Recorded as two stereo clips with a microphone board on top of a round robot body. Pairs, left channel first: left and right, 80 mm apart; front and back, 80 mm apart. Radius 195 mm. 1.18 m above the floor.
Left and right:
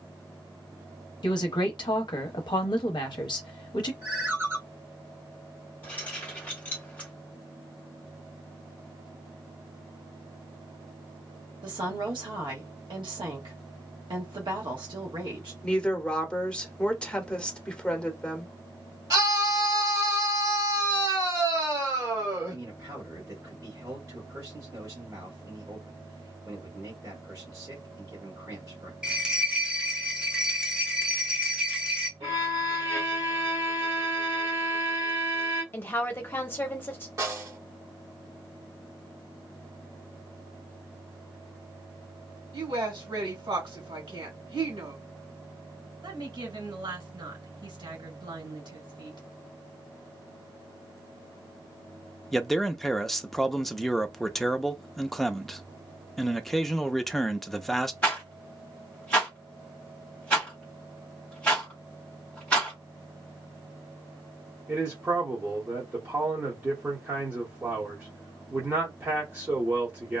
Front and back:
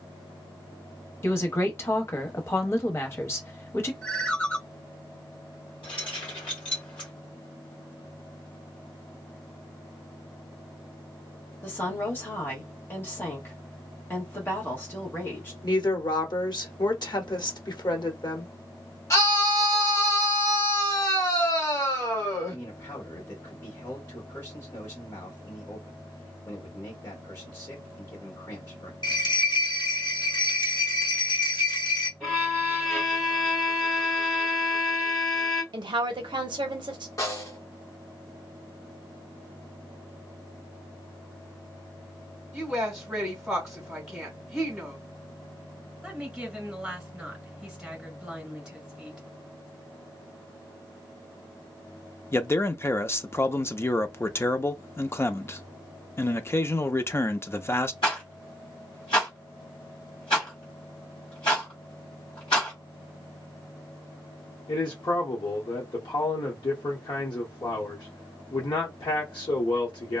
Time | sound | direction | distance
1.2 | a woman speaking | 60° left | 0.7 m
4.0 | a ringtone | 55° right | 1.3 m
5.8 | keys jangling | 20° left | 0.9 m
11.6 | a woman speaking | 65° right | 1.1 m
15.6 | a woman speaking | 15° left | 1.0 m
19.1 | a scream | 50° right | 1.8 m
22.5 | a man speaking | 45° right | 1.3 m
29.0 | a bell | 15° right | 1.0 m
32.2 | a violin | 80° right | 1.3 m
35.7 | a woman speaking | 155° left | 0.7 m
37.2 | a snare drum | 40° right | 1.4 m
42.5 | a woman speaking | 90° right | 1.5 m
46.0 | a woman speaking | 95° right | 1.7 m
52.3 | a man speaking | 5° left | 0.6 m
58.0 | a rattle | 20° left | 0.8 m
64.7 | a man speaking | 25° right | 1.0 m